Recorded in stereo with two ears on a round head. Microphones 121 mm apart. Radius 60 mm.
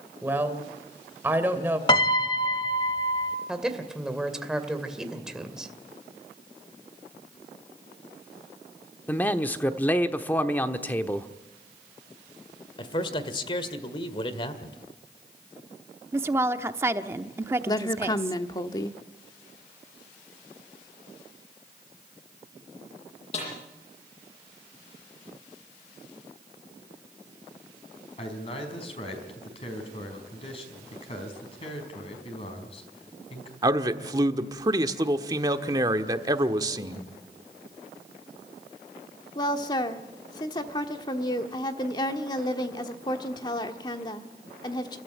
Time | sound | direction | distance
0.2 | a woman speaking | 15° right (ahead or behind) | 2.5 m
1.9 | a piano | 35° left (ahead or behind) | 1.0 m
3.5 | a man speaking | 5° right (ahead or behind) | 2 m
9.1 | a man speaking | 15° left (ahead or behind) | 0.9 m
12.8 | a man speaking | 40° left (ahead or behind) | 1.7 m
16.1 | a woman speaking | 20° right (ahead or behind) | 0.8 m
17.7 | a woman speaking | 30° left (ahead or behind) | 0.9 m
23.3 | a snare drum | 50° left (ahead or behind) | 9 m
28.2 | a man speaking | 45° left (ahead or behind) | 4 m
33.6 | a man speaking | 30° right (ahead or behind) | 1.2 m
39.4 | a woman speaking | 35° left (ahead or behind) | 1.4 m